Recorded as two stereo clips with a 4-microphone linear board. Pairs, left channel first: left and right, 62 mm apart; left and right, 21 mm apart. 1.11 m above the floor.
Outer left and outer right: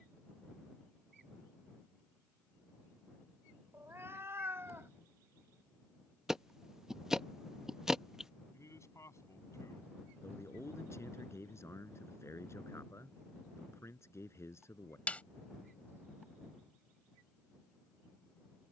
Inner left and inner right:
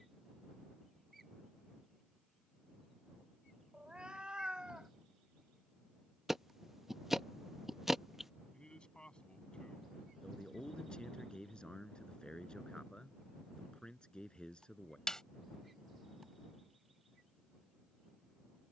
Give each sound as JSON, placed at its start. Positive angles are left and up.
{"t": 3.7, "sound": "a cat meowing", "side_deg": -50}
{"t": 6.3, "sound": "ticking", "side_deg": -10}
{"t": 8.5, "sound": "a man speaking", "side_deg": 55}
{"t": 10.2, "sound": "a man speaking", "side_deg": 50}
{"t": 15.1, "sound": "a snare drum", "side_deg": 25}